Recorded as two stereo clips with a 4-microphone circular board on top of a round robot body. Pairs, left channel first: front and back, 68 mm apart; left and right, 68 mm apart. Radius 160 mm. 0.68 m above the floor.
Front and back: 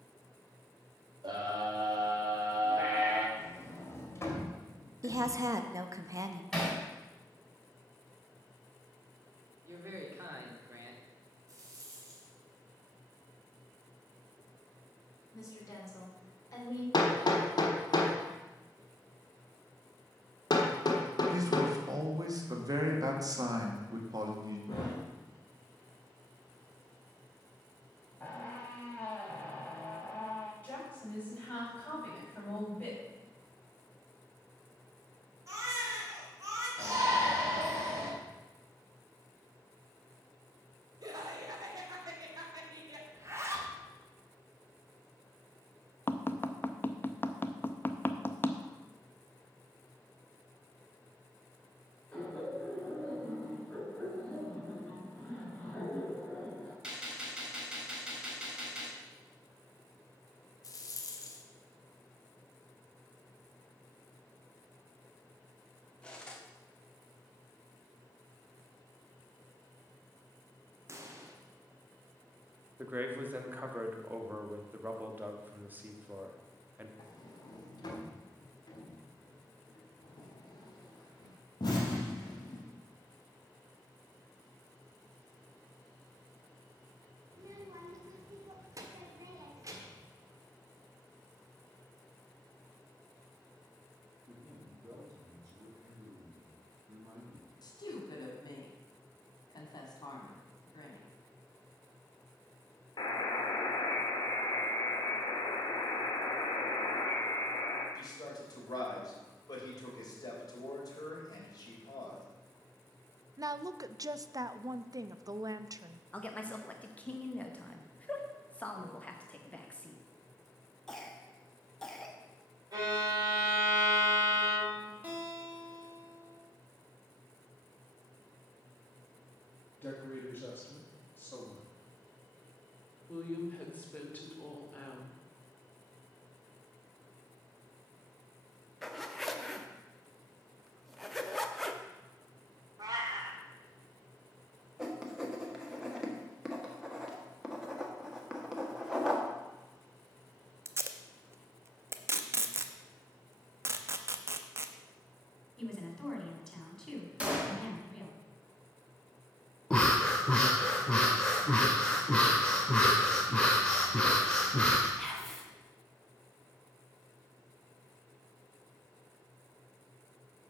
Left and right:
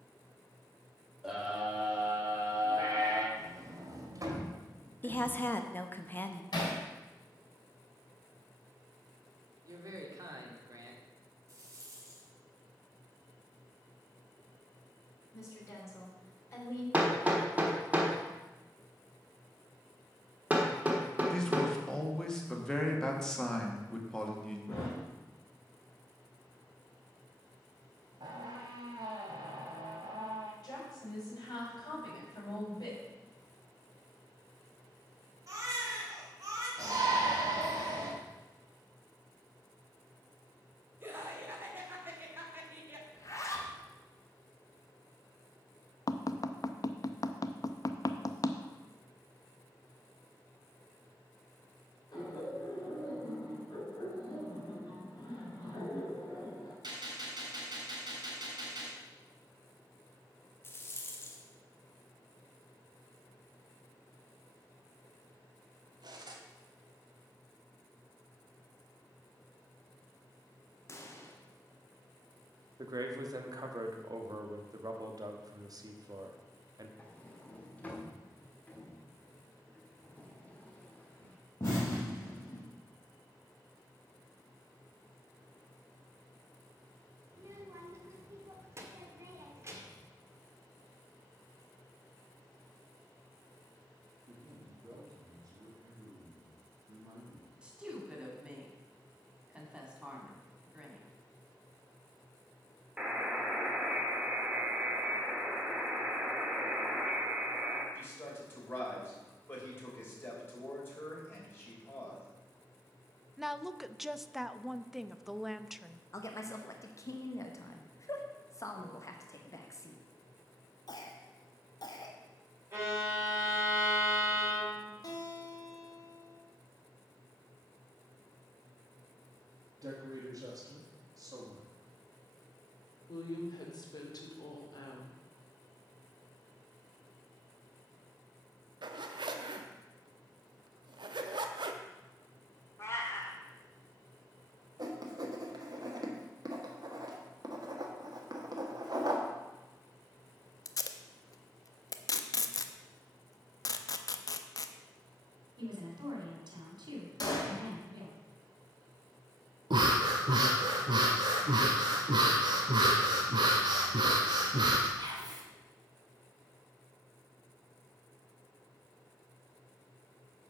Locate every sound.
1.2 s a scream: 170° right, 3.5 m; by 3.3 s 120° right, 3.5 m
3.4 s a sliding door: 55° right, 2 m
5.0 s a woman speaking: 145° left, 1.0 m
6.5 s hammering: 80° left, 3.5 m
9.7 s a man speaking: 130° right, 2.0 m
11.5 s a rattle: 140° right, 2 m
15.3 s a woman speaking: 40° left, 4 m
16.9 s hammering: 20° right, 1.4 m
21.3 s a man speaking: 170° left, 2.0 m
24.7 s a thud: 40° left, 4 m
28.2 s a squeak: 70° right, 0.7 m
30.6 s a woman speaking: 65° left, 5 m
35.5 s a baby crying: 135° right, 3 m
36.8 s a shout: 130° right, 3 m
41.0 s laughter: 150° right, 2.5 m
43.1 s a zipper: 130° left, 1.7 m
46.1 s tapping: 60° left, 0.7 m
52.1 s laughter: 70° left, 5 m
56.8 s a gunshot: 105° right, 4 m
60.6 s a rattle: 35° left, 1.3 m
66.0 s cutlery clinking: 80° right, 1.3 m
70.9 s a pop: 135° left, 1.6 m
72.8 s a man speaking: 115° right, 1.4 m
77.0 s a sliding door: 20° left, 1.5 m
81.6 s an explosion: 30° left, 3.5 m
87.3 s a child speaking: 140° right, 1.9 m
94.3 s a man speaking: 130° right, 4 m
97.6 s a woman speaking: 15° right, 2.5 m
103.0 s a buzzer: 10° right, 1.8 m
108.0 s a man speaking: 30° left, 3.5 m
113.4 s a woman speaking: 175° right, 0.6 m
116.1 s a woman speaking: 65° left, 1.2 m
120.9 s a cough: 80° left, 1.3 m
122.7 s a violin: 145° right, 3.5 m
125.0 s a guitar: 110° left, 2.5 m
129.8 s a man speaking: 65° right, 1.8 m
133.1 s a woman speaking: 65° left, 2 m
138.8 s a zipper: 90° right, 0.6 m
142.8 s a cat meowing: 145° left, 1.3 m
144.8 s writing: 100° right, 1.8 m
150.7 s tape being pulled: 125° left, 0.6 m
155.6 s a woman speaking: 85° right, 2.5 m
157.2 s a gunshot: 105° left, 1.8 m
159.7 s breathing: 80° right, 0.6 m
165.0 s whispering: 90° right, 2.5 m